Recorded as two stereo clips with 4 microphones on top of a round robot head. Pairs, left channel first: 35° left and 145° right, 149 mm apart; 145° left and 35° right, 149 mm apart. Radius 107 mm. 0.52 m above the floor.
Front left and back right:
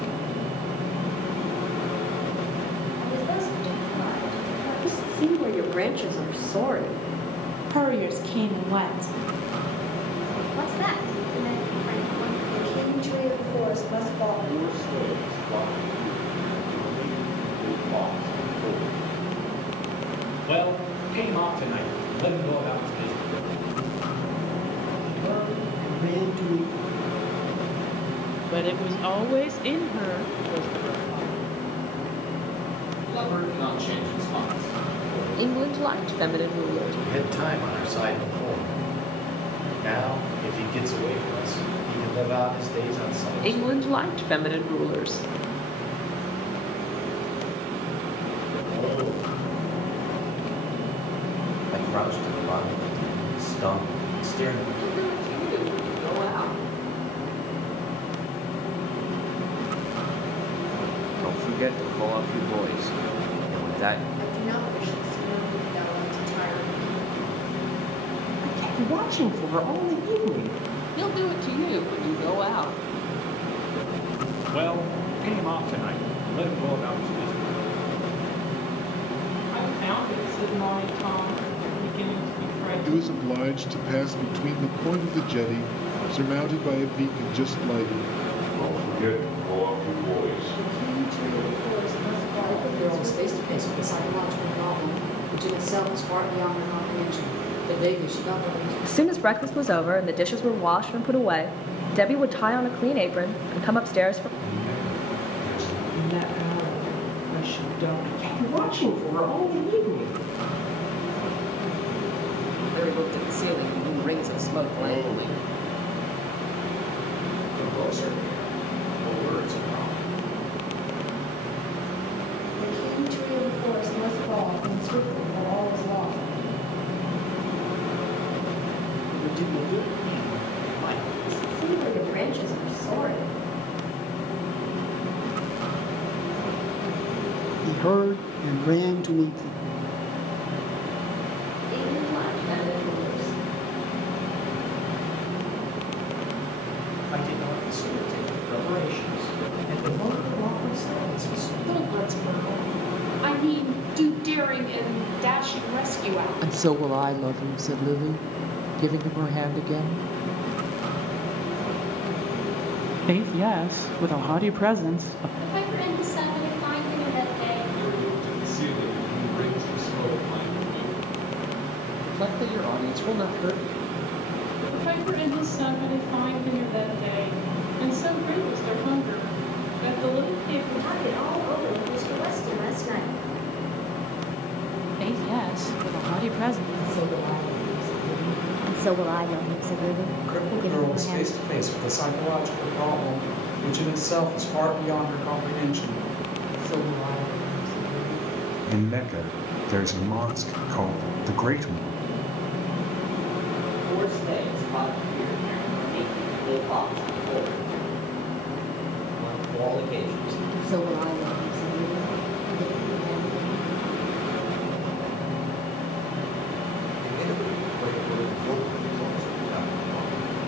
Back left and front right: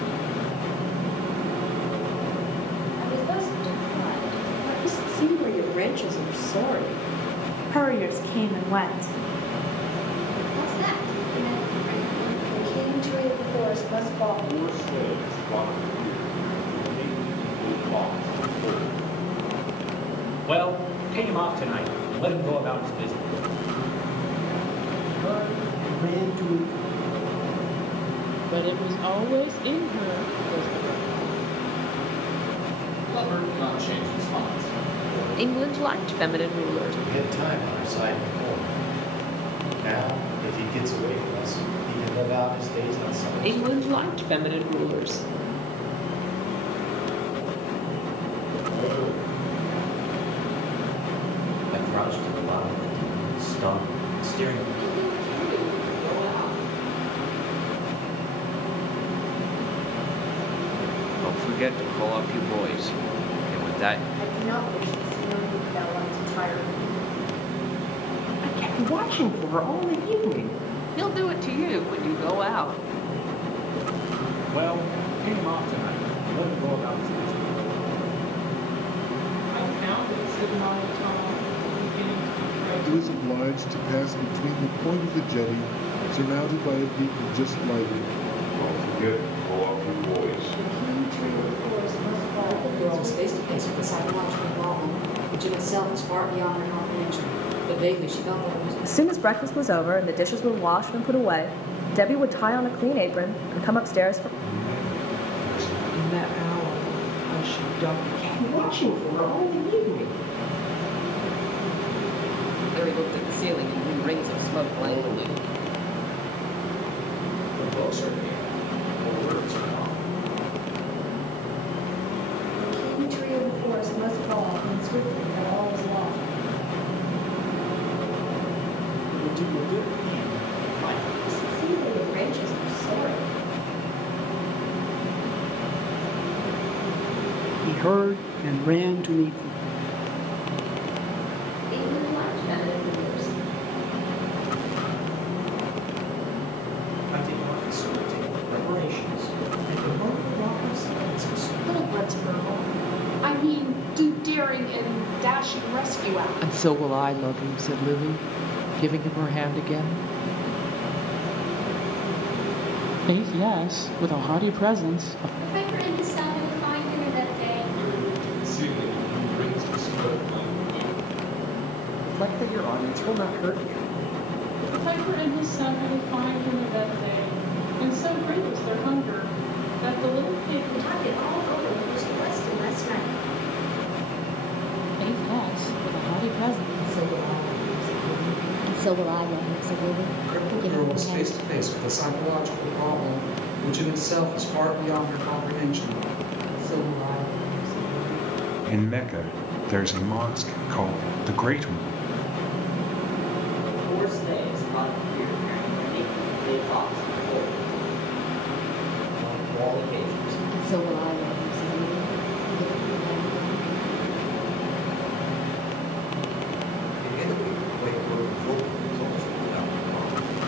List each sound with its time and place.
3.0 s a woman speaking: 75° left, 3.5 m; by 4.7 s 105° left, 4.5 m
4.8 s a woman speaking: 140° left, 1.7 m
7.7 s a woman speaking: 150° right, 1.2 m
10.6 s a woman speaking: 40° right, 2 m
12.5 s a woman speaking: 80° left, 3.5 m
14.5 s a man speaking: 170° left, 1.4 m
20.5 s a man speaking: 60° left, 3 m
25.1 s a man speaking: 110° right, 2.5 m
28.5 s a woman speaking: 45° right, 0.7 m
33.1 s a man speaking: 95° left, 3.5 m
35.4 s a woman speaking: 125° right, 0.7 m
37.0 s a man speaking: 60° right, 3 m
43.4 s a woman speaking: 45° right, 1.2 m
48.7 s a man speaking: 155° left, 3.5 m
51.7 s a man speaking: 35° right, 3.5 m
54.8 s a woman speaking: 65° right, 5.5 m
61.2 s a man speaking: 120° right, 0.7 m
64.2 s a woman speaking: 65° left, 2.5 m
68.4 s a woman speaking: 155° right, 1.2 m
71.0 s a woman speaking: 60° left, 1.1 m
74.5 s a man speaking: 65° right, 1.2 m
79.5 s a woman speaking: 40° right, 5 m
82.8 s a man speaking: 135° left, 0.8 m
88.6 s a man speaking: 135° left, 5.5 m
90.6 s a woman speaking: 25° right, 1.9 m
92.4 s a woman speaking: 85° right, 1.6 m
98.8 s a woman speaking: 105° left, 0.6 m
104.4 s a man speaking: 95° left, 4 m
105.9 s a woman speaking: 60° left, 2.0 m
108.0 s a woman speaking: 115° left, 5 m
112.7 s a man speaking: 100° right, 1.0 m
114.8 s a man speaking: 60° right, 1.2 m
117.6 s a man speaking: 105° left, 5 m
122.6 s a woman speaking: 25° right, 3.5 m
129.1 s a man speaking: 90° left, 1.8 m
131.3 s a woman speaking: 40° right, 4.5 m
137.7 s a man speaking: 30° left, 0.7 m
141.7 s a woman speaking: 155° left, 2.5 m
147.1 s a man speaking: 45° right, 3.5 m
151.7 s a woman speaking: 95° right, 1.8 m
156.4 s a woman speaking: 145° right, 0.6 m
163.1 s a woman speaking: 75° right, 0.7 m
165.4 s a woman speaking: 15° right, 3.5 m
167.7 s a man speaking: 40° right, 4.5 m
172.1 s a man speaking: 165° right, 0.9 m
174.7 s a woman speaking: 95° right, 2.5 m
180.7 s a woman speaking: 145° left, 2.5 m
185.0 s a woman speaking: 125° left, 0.8 m
186.7 s a woman speaking: 10° right, 2.5 m
188.7 s a woman speaking: 75° right, 0.8 m
190.3 s a woman speaking: 35° right, 2.5 m
196.5 s a woman speaking: 45° right, 3 m
198.7 s a man speaking: 110° right, 1.0 m
203.9 s a man speaking: 140° left, 5.5 m
209.2 s a man speaking: 60° right, 3 m
210.5 s a woman speaking: straight behind, 1.3 m
217.0 s a man speaking: 155° left, 3 m